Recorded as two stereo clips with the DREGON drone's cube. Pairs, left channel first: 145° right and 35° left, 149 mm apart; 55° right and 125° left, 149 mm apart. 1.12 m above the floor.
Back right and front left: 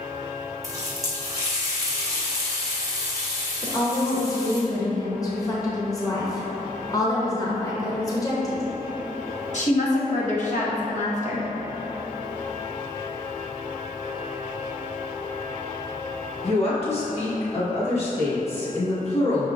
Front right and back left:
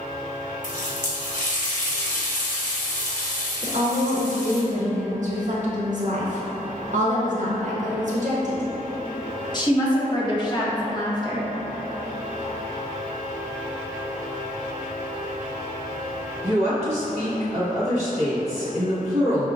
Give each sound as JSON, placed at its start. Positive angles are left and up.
{"t": 0.6, "sound": "a running tap", "azimuth_deg": -30, "distance_m": 0.8}
{"t": 3.6, "sound": "a woman speaking", "azimuth_deg": 150, "distance_m": 0.8}
{"t": 9.5, "sound": "a woman speaking", "azimuth_deg": -115, "distance_m": 0.9}
{"t": 16.4, "sound": "a woman speaking", "azimuth_deg": 165, "distance_m": 1.5}